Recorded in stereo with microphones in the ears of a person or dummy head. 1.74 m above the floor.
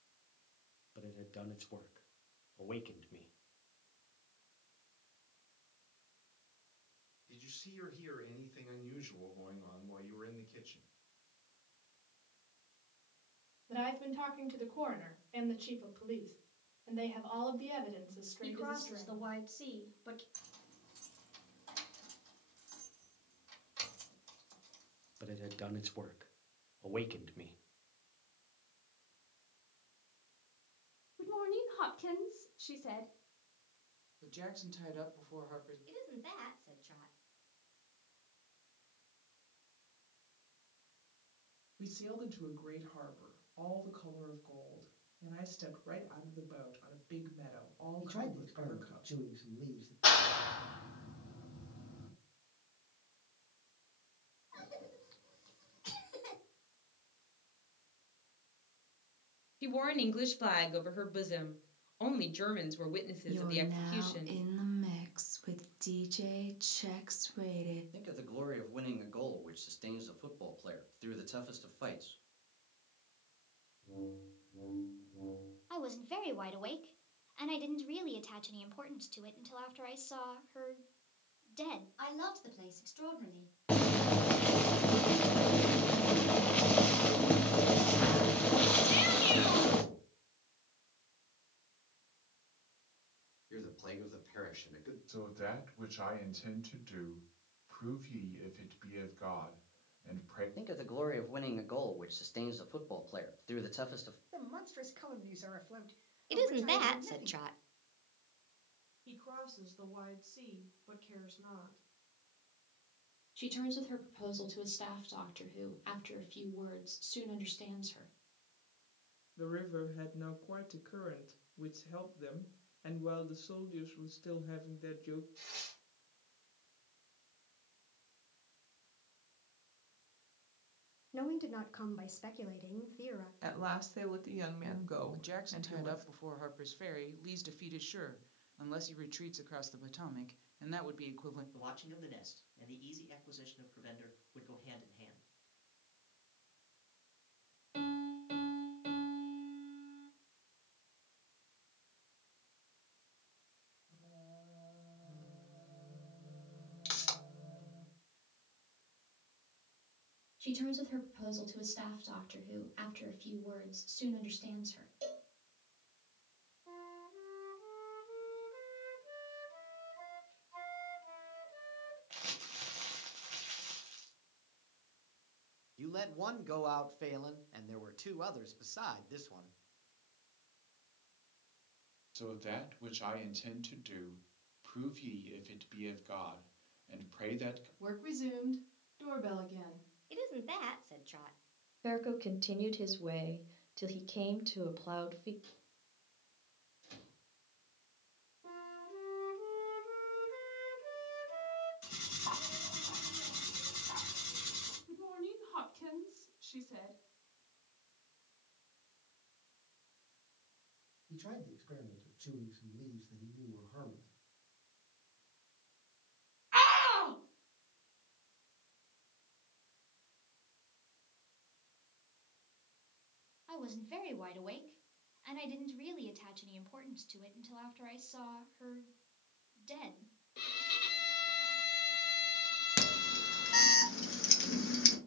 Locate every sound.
0.9 s a man speaking: 40° left (ahead or behind), 0.6 m
7.3 s a man speaking: 75° left (ahead or behind), 1.7 m
13.7 s a woman speaking: 30° right (ahead or behind), 2.5 m
18.4 s a woman speaking: 15° left (ahead or behind), 1.5 m
20.3 s keys jangling: 65° right (ahead or behind), 2.5 m
25.2 s a man speaking: 10° right (ahead or behind), 0.6 m
31.2 s a woman speaking: 65° left (ahead or behind), 0.6 m
34.2 s a woman speaking: 70° right (ahead or behind), 1.6 m
35.9 s a woman speaking: 60° right (ahead or behind), 1.3 m
41.8 s a woman speaking: 75° right (ahead or behind), 1.6 m
48.0 s a man speaking: 25° right (ahead or behind), 1.1 m
50.0 s a clap: 70° left (ahead or behind), 1.1 m
54.5 s a cough: 75° left (ahead or behind), 2 m
59.6 s a woman speaking: 50° left (ahead or behind), 0.8 m
63.3 s a woman speaking: 70° right (ahead or behind), 0.5 m
67.9 s a man speaking: 75° right (ahead or behind), 0.9 m
73.8 s a whoosh: 15° left (ahead or behind), 1.6 m
75.7 s a woman speaking: 10° left (ahead or behind), 0.8 m
82.0 s a woman speaking: 85° left, 1.7 m
83.7 s boiling: 10° left (ahead or behind), 0.5 m
88.8 s a shout: 55° left (ahead or behind), 1.5 m
93.5 s a man speaking: 70° left (ahead or behind), 1.6 m
95.1 s a man speaking: 50° right (ahead or behind), 2.5 m
100.6 s a man speaking: 20° left (ahead or behind), 0.6 m
104.3 s a man speaking: 20° right (ahead or behind), 0.8 m
106.3 s a woman speaking: 60° right (ahead or behind), 0.5 m
109.1 s a woman speaking: 30° right (ahead or behind), 1.0 m
113.4 s a woman speaking: 40° left (ahead or behind), 1.1 m
119.4 s a woman speaking: 85° left, 0.6 m
125.3 s tearing paper: 50° right (ahead or behind), 2.5 m
131.1 s a woman speaking: 15° left (ahead or behind), 0.8 m
133.4 s a woman speaking: 70° right (ahead or behind), 0.5 m
135.1 s a woman speaking: 70° right (ahead or behind), 0.5 m
141.5 s a man speaking: 70° left (ahead or behind), 1.5 m
147.7 s a piano: 40° right (ahead or behind), 1.3 m
153.9 s singing: 65° right (ahead or behind), 2.5 m
156.8 s a pop: 65° left (ahead or behind), 1.4 m
160.4 s a woman speaking: 30° right (ahead or behind), 2.5 m
165.0 s a cowbell: 40° right (ahead or behind), 1.1 m
166.7 s a flute: 10° right (ahead or behind), 1.5 m
172.1 s crumpling: 30° right (ahead or behind), 0.8 m
175.8 s a man speaking: 65° right (ahead or behind), 0.5 m
182.2 s a man speaking: 35° right (ahead or behind), 1.0 m
187.8 s a woman speaking: 85° right, 1.0 m
190.1 s a woman speaking: 30° right (ahead or behind), 0.6 m
191.8 s a woman speaking: 15° right (ahead or behind), 0.8 m
195.4 s a microwave: 80° right, 1.9 m
198.4 s a flute: 50° right (ahead or behind), 2.5 m
201.8 s cutlery clinking: 50° left (ahead or behind), 1.6 m
204.9 s a woman speaking: 70° right (ahead or behind), 3 m
211.1 s a man speaking: 60° right (ahead or behind), 2.5 m
216.5 s a scream: 40° right (ahead or behind), 1.9 m
223.5 s a woman speaking: 5° right (ahead or behind), 0.9 m
230.4 s a violin: 50° left (ahead or behind), 0.5 m
232.8 s an alarm: 65° left (ahead or behind), 0.9 m